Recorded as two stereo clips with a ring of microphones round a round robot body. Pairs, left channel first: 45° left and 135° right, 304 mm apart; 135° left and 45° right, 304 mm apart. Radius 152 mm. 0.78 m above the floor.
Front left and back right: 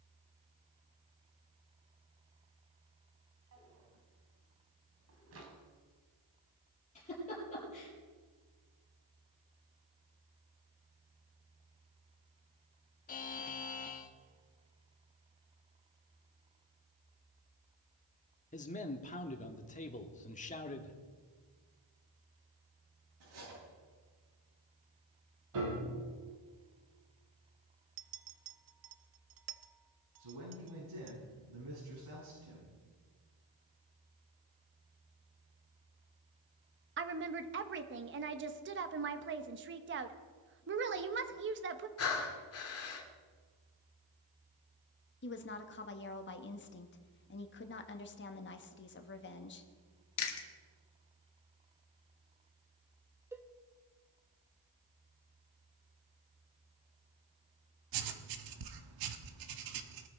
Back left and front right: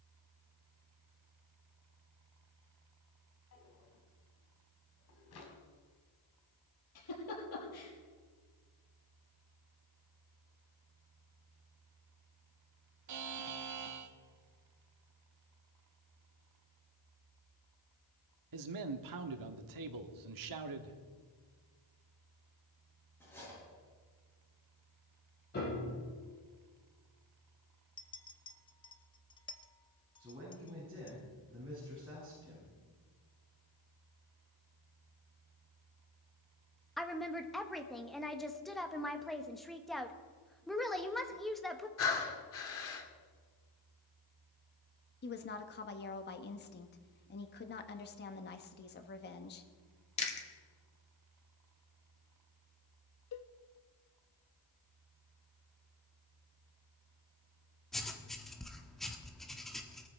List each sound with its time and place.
3.5 s a drawer: straight behind, 3.5 m
7.0 s a giggle: 115° left, 6.5 m
13.1 s a buzzer: 15° right, 1.1 m
18.5 s a man speaking: 20° right, 1.4 m
23.2 s cutlery clinking: 145° right, 9 m
25.5 s a piano: 165° right, 9 m
28.0 s a clink: 150° right, 0.8 m
30.2 s a man speaking: 120° right, 7 m
37.0 s a woman speaking: 135° right, 1.1 m
42.0 s breathing: 90° left, 2 m
45.2 s a woman speaking: 90° left, 1.3 m
50.2 s chewing: 70° left, 1.9 m
53.3 s a cowbell: 145° left, 0.9 m
57.9 s writing: 135° right, 1.4 m